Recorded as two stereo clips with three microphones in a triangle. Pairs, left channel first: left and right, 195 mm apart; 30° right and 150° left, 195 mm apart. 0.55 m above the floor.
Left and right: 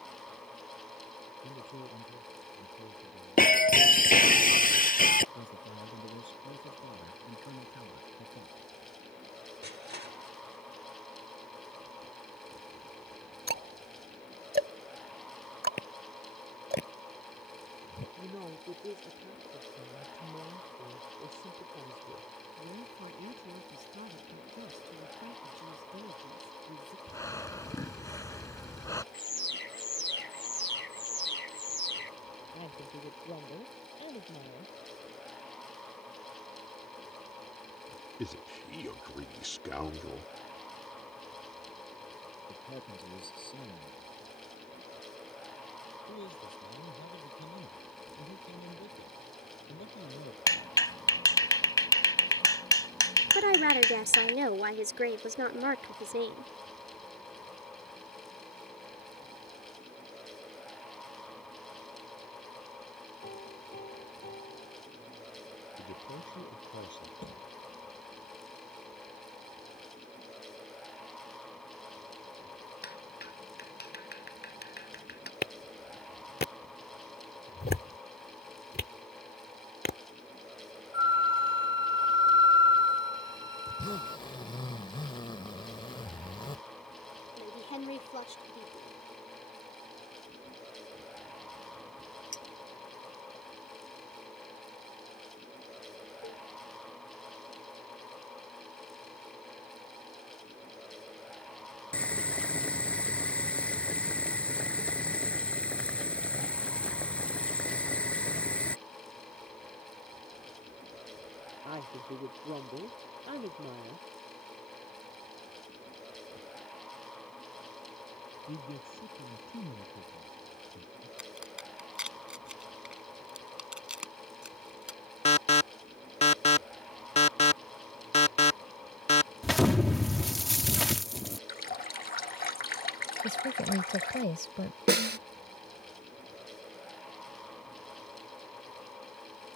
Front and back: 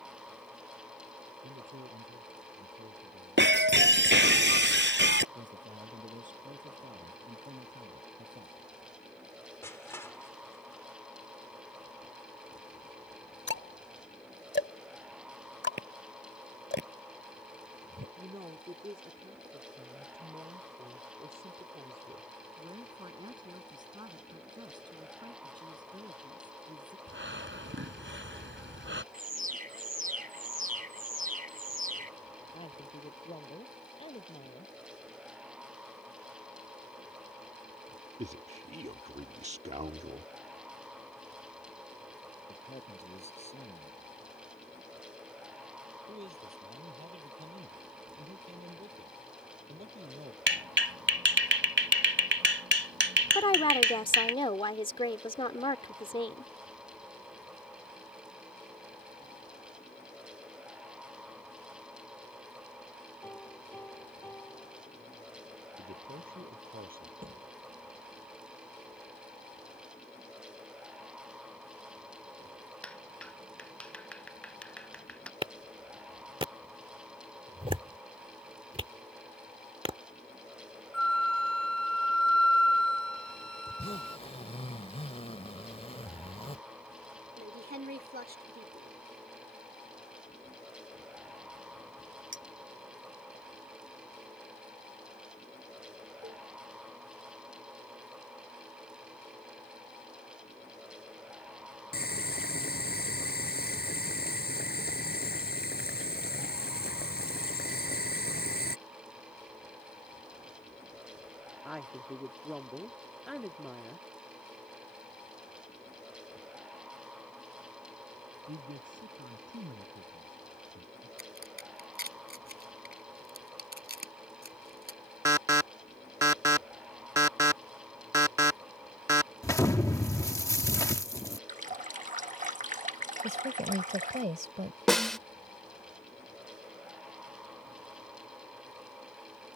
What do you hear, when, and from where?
1.4 s a man speaking: 135° left; by 3.8 s 125° left
3.4 s breaking glass: 130° left
5.3 s a man speaking: 100° left
9.6 s crushing: 105° right
13.5 s ticking: 55° right
15.8 s a clap: 120° left
18.2 s a woman speaking: 160° right
22.6 s a woman speaking: 140° right
27.1 s breathing: 165° left
29.1 s an alarm: 105° left
32.5 s a woman speaking: 30° left
38.2 s a man speaking: straight behind
42.5 s a man speaking: 25° left
46.1 s a man speaking: 95° left
50.5 s a clap: 160° left
53.4 s a woman speaking: 90° right
63.2 s a piano: 50° left
65.8 s a man speaking: 110° left
67.2 s a thud: 105° left
72.8 s a clap: 55° left
75.4 s a clap: 95° left
80.9 s a flute: 110° right
83.7 s a zipper: 25° left
87.4 s a woman speaking: 135° left
92.3 s a clink: 140° left
96.2 s a cowbell: 100° left
101.9 s boiling: 5° left
111.7 s a woman speaking: 125° right
118.5 s a man speaking: 130° left
121.2 s a crack: 175° right
125.2 s an alarm: 90° left
129.4 s an explosion: straight ahead
131.5 s a running tap: 110° left
133.2 s a woman speaking: 105° left
134.9 s a snare drum: 120° right